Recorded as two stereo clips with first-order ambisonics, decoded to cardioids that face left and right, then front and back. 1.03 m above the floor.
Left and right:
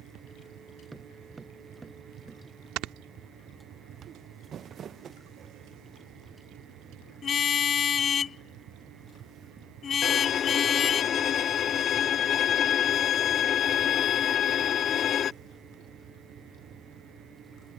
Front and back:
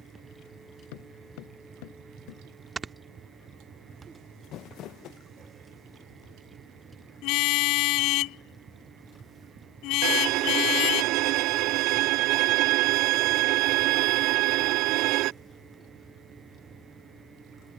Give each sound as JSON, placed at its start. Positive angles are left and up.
{"t": 0.9, "sound": "footsteps", "azimuth_deg": -10}
{"t": 2.8, "sound": "snoring", "azimuth_deg": -105}
{"t": 4.4, "sound": "crumpling", "azimuth_deg": -35}
{"t": 7.2, "sound": "a car horn", "azimuth_deg": 25}
{"t": 10.0, "sound": "a violin", "azimuth_deg": 150}